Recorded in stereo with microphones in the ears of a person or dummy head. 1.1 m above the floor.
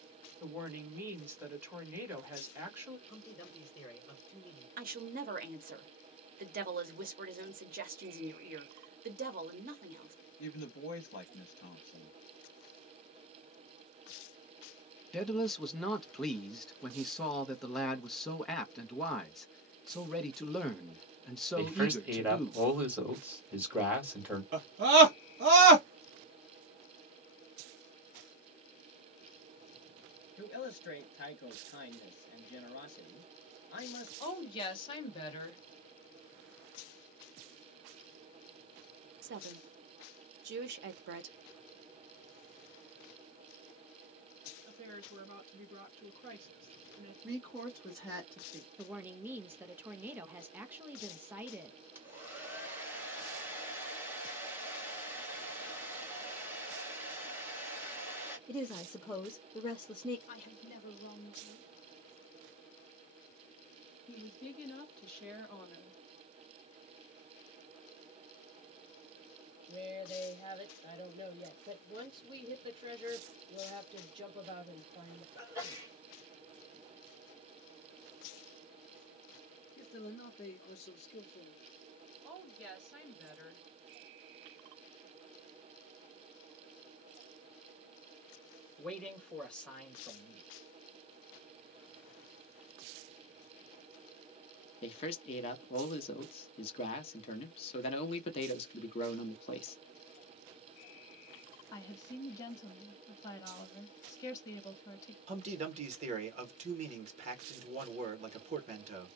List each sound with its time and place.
0.4 s a woman speaking: 10° right (ahead or behind), 1.7 m
3.1 s a man speaking: 15° left (ahead or behind), 1.2 m
4.8 s a woman speaking: 45° right (ahead or behind), 0.8 m
10.4 s a woman speaking: 65° left (ahead or behind), 0.7 m
15.1 s a man speaking: centre (ahead or behind), 0.5 m
21.6 s a man speaking: 10° right (ahead or behind), 1.7 m
24.5 s a scream: 70° right (ahead or behind), 1.2 m
30.4 s a man speaking: 60° left (ahead or behind), 0.7 m
34.2 s a woman speaking: 30° left (ahead or behind), 1.1 m
39.2 s a woman speaking: 60° right (ahead or behind), 0.6 m
44.6 s a woman speaking: 50° right (ahead or behind), 1.1 m
47.2 s a woman speaking: 5° right (ahead or behind), 1.3 m
48.8 s a woman speaking: 15° right (ahead or behind), 0.5 m
52.0 s a hair dryer: 15° right (ahead or behind), 1.1 m
58.5 s a woman speaking: 5° left (ahead or behind), 0.6 m
60.3 s a woman speaking: 45° left (ahead or behind), 0.9 m
64.1 s a woman speaking: 5° left (ahead or behind), 1.5 m
69.7 s a woman speaking: 30° right (ahead or behind), 1.3 m
75.3 s a sneeze: 20° right (ahead or behind), 1.4 m
79.8 s a man speaking: 30° left (ahead or behind), 0.8 m
82.2 s a woman speaking: 5° left (ahead or behind), 1.6 m
88.8 s a man speaking: centre (ahead or behind), 1.7 m
94.8 s a man speaking: 25° left (ahead or behind), 0.7 m
101.7 s a woman speaking: 20° left (ahead or behind), 1.1 m
105.3 s a man speaking: 40° right (ahead or behind), 1.0 m